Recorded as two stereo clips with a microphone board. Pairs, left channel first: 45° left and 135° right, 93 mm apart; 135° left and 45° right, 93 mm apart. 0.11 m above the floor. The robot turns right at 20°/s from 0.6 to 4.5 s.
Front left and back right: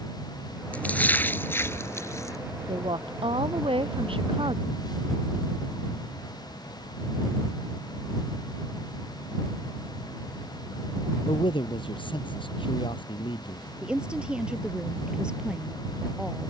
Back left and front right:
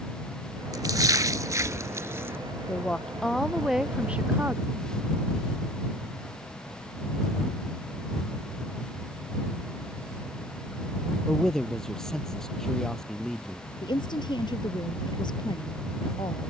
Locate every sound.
0.7 s a splash: 25° right; by 2.4 s 10° left
2.7 s a woman speaking: 150° right; by 4.6 s 115° right
11.2 s a man speaking: 50° left
13.8 s a woman speaking: 150° left